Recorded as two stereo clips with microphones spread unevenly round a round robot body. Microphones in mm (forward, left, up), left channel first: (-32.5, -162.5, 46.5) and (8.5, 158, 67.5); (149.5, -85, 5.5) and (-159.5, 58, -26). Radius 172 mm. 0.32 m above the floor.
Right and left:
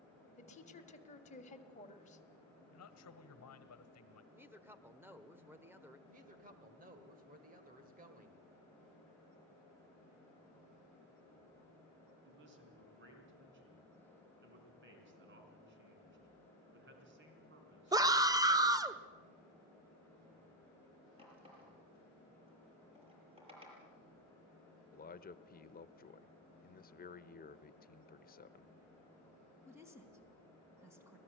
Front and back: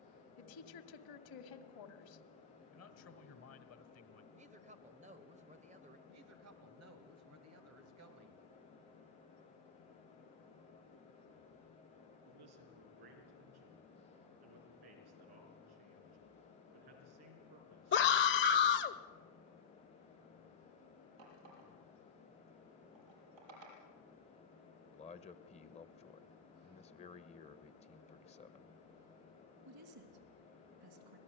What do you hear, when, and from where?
0.4 s a woman speaking: 35° right, 2 m
2.7 s a man speaking: 70° right, 1.7 m
4.3 s a woman speaking: 165° left, 0.9 m
6.1 s a woman speaking: 145° left, 1.3 m
12.2 s a man speaking: 140° left, 4 m
17.9 s a scream: 5° left, 0.9 m
21.2 s a running tap: 155° left, 6 m
24.9 s a man speaking: 90° right, 1.0 m
29.6 s a woman speaking: 165° left, 3.5 m